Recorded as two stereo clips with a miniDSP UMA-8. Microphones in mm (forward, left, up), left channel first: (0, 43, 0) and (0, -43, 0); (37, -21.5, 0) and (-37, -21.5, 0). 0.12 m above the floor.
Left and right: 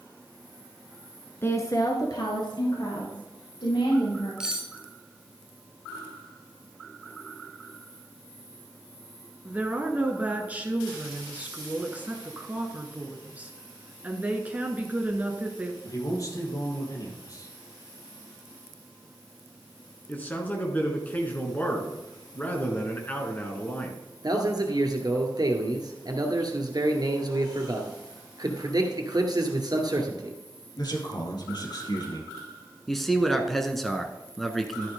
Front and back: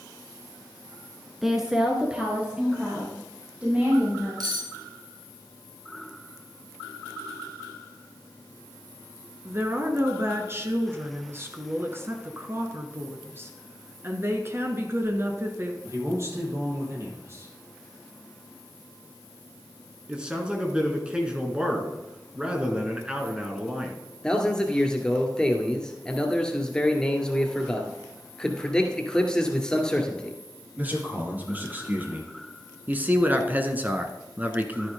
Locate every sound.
1.4 s a woman speaking: 95° left, 1.4 m; by 4.3 s 110° left, 5 m
4.4 s cutlery clinking: 170° right, 1.4 m
9.4 s a woman speaking: 150° right, 1.3 m
15.8 s a man speaking: 135° left, 3.5 m
20.1 s a man speaking: 120° left, 1.7 m
24.2 s a man speaking: 75° right, 1.8 m
30.8 s a man speaking: 115° left, 4 m
32.9 s a man speaking: 175° left, 1.1 m